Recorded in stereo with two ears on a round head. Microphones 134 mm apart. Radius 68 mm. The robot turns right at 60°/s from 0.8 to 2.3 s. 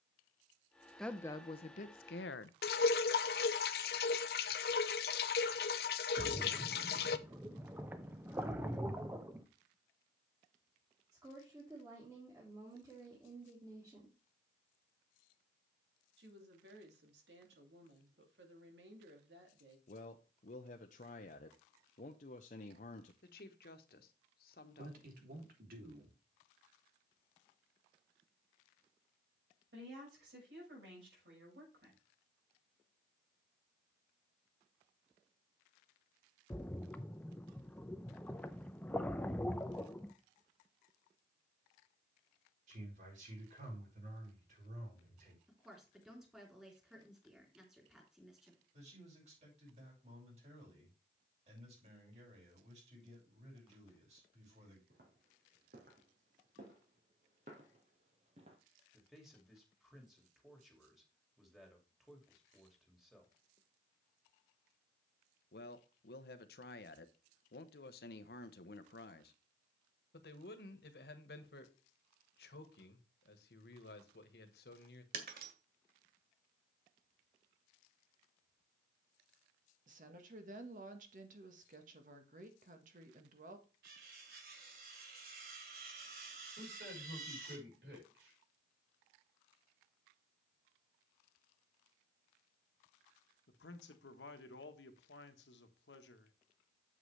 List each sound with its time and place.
1.0 s a woman speaking: straight ahead, 0.7 m; by 2.5 s 80° left, 0.7 m
2.6 s dripping: 75° left (ahead or behind), 0.7 m
6.2 s a splash: 10° right (ahead or behind), 0.7 m
11.1 s a woman speaking: 20° right (ahead or behind), 3 m
16.2 s a woman speaking: 85° right, 2.5 m
19.9 s a man speaking: 50° left (ahead or behind), 0.7 m
23.2 s a woman speaking: 65° left (ahead or behind), 1.2 m
24.8 s a man speaking: 65° right (ahead or behind), 3 m
29.7 s a woman speaking: 85° right, 6.5 m
36.5 s a splash: 10° left (ahead or behind), 0.6 m
42.7 s a man speaking: 55° right (ahead or behind), 5 m
45.5 s a woman speaking: 5° right (ahead or behind), 3.5 m
48.7 s a man speaking: 45° right (ahead or behind), 6 m
54.9 s footsteps: 60° right (ahead or behind), 4 m; by 58.6 s 40° right (ahead or behind), 1.9 m
58.9 s a man speaking: centre (ahead or behind), 2.5 m
65.5 s a man speaking: 75° left (ahead or behind), 0.9 m
70.1 s a man speaking: 70° left (ahead or behind), 1.4 m
75.1 s breaking glass: 60° right (ahead or behind), 1.9 m
79.9 s a woman speaking: 55° right (ahead or behind), 1.5 m
83.8 s cutlery clinking: 70° right (ahead or behind), 3.5 m
86.6 s a man speaking: 85° right, 5 m
93.5 s a man speaking: 80° left, 1.2 m